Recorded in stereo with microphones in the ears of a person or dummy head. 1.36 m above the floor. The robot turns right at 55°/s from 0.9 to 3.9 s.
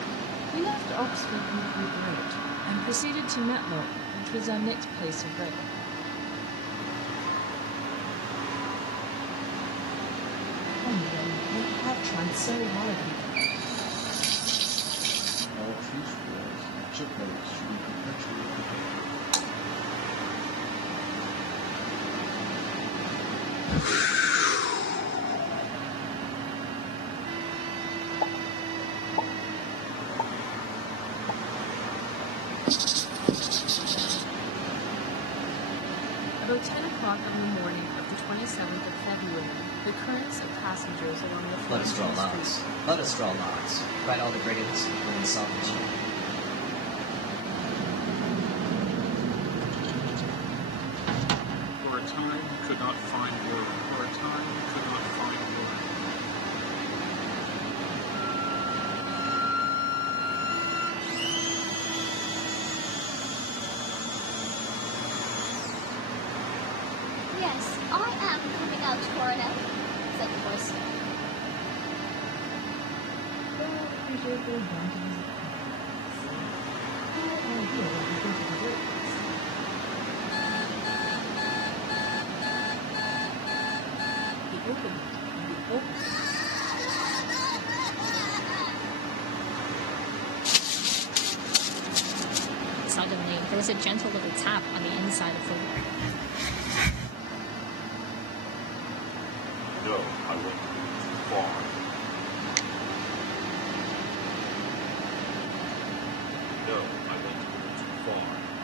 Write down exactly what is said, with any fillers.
We left Oxford with regret and proceeded to Matlock, which was our next place of wreck. Oh no, we have tried so hard. Our truth was that shipboats should be perpetually protected. About ten o'clock on the morning of the twenty-seventh of February, the currents of passengers along the Let us draw lots. Let us draw lots. Cried all the brigands within Salvage. For a time, could not find word. For a time, could not find word. Yes, I am coming out, Coronet, said the voice. Well, I appreciate the advantages of I have no idea what you're going to do. The open, the open. Suddenly, there was a gentle little tap on the inside of the door. No, I went too far. No, I went too far.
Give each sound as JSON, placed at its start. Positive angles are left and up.
{"t": 0.5, "sound": "a woman speaking", "azimuth_deg": 180, "distance_m": 1.0}
{"t": 7.2, "sound": "a piano", "side_deg": -10, "distance_m": 9.5}
{"t": 10.8, "sound": "a woman speaking", "side_deg": 20, "distance_m": 6.0}
{"t": 13.3, "sound": "a running tap", "side_deg": -55, "distance_m": 1.4}
{"t": 15.6, "sound": "a man speaking", "side_deg": -5, "distance_m": 8.0}
{"t": 19.3, "sound": "a splash", "side_deg": -45, "distance_m": 3.5}
{"t": 23.7, "sound": "a whoosh", "side_deg": 50, "distance_m": 0.7}
{"t": 28.2, "sound": "a pop", "side_deg": 40, "distance_m": 3.5}
{"t": 32.7, "sound": "writing", "side_deg": -40, "distance_m": 0.7}
{"t": 36.4, "sound": "a woman speaking", "side_deg": 75, "distance_m": 1.0}
{"t": 41.7, "sound": "a man speaking", "side_deg": -15, "distance_m": 9.0}
{"t": 47.5, "sound": "a sliding door", "side_deg": -70, "distance_m": 0.5}
{"t": 51.8, "sound": "a man speaking", "side_deg": 65, "distance_m": 1.8}
{"t": 53.9, "sound": "a man speaking", "side_deg": 75, "distance_m": 1.7}
{"t": 58.1, "sound": "a flute", "side_deg": 50, "distance_m": 3.5}
{"t": 61.0, "sound": "a blender", "side_deg": 40, "distance_m": 4.5}
{"t": 67.3, "sound": "a woman speaking", "side_deg": -20, "distance_m": 3.0}
{"t": 73.6, "sound": "a woman speaking", "side_deg": 30, "distance_m": 4.5}
{"t": 80.3, "sound": "an alarm clock", "side_deg": 30, "distance_m": 4.0}
{"t": 84.5, "sound": "a woman speaking", "side_deg": -45, "distance_m": 3.0}
{"t": 85.9, "sound": "crying", "side_deg": 60, "distance_m": 2.0}
{"t": 90.5, "sound": "crumpling", "side_deg": 55, "distance_m": 0.9}
{"t": 92.9, "sound": "a woman speaking", "side_deg": -60, "distance_m": 0.8}
{"t": 95.8, "sound": "a crack", "side_deg": -75, "distance_m": 4.5}
{"t": 99.7, "sound": "a man speaking", "side_deg": 10, "distance_m": 3.0}
{"t": 102.6, "sound": "a finger snap", "side_deg": -35, "distance_m": 0.6}
{"t": 106.5, "sound": "a man speaking", "side_deg": -60, "distance_m": 4.5}